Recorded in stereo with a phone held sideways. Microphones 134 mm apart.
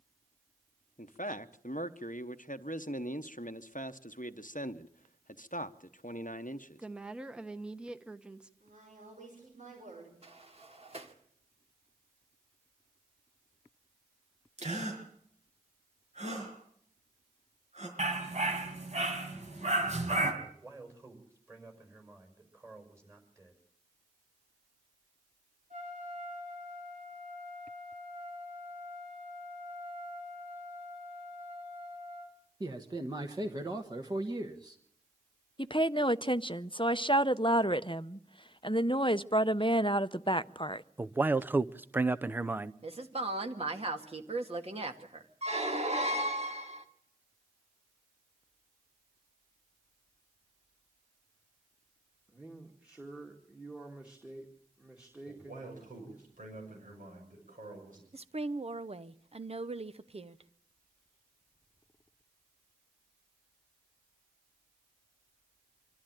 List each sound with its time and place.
1.0 s a man speaking: 75° left (ahead or behind), 0.7 m
6.8 s a woman speaking: 10° right (ahead or behind), 1.0 m
8.6 s a woman speaking: 65° right (ahead or behind), 6 m
10.2 s a sliding door: 50° right (ahead or behind), 1.8 m
14.6 s a gasp: 55° right (ahead or behind), 5 m
18.0 s a dog barking: 55° right (ahead or behind), 3 m
20.4 s a man speaking: 20° right (ahead or behind), 5 m
25.7 s a trumpet: 65° right (ahead or behind), 6.5 m
32.6 s a man speaking: 30° right (ahead or behind), 1.2 m
35.6 s a woman speaking: 40° left (ahead or behind), 0.6 m
41.0 s a man speaking: 15° right (ahead or behind), 0.6 m
42.8 s a woman speaking: 50° right (ahead or behind), 2.0 m
45.4 s a squeak: 50° right (ahead or behind), 1.3 m
52.3 s a man speaking: 10° right (ahead or behind), 2 m
55.3 s a man speaking: 80° right, 6.5 m
58.1 s a woman speaking: 50° right (ahead or behind), 0.8 m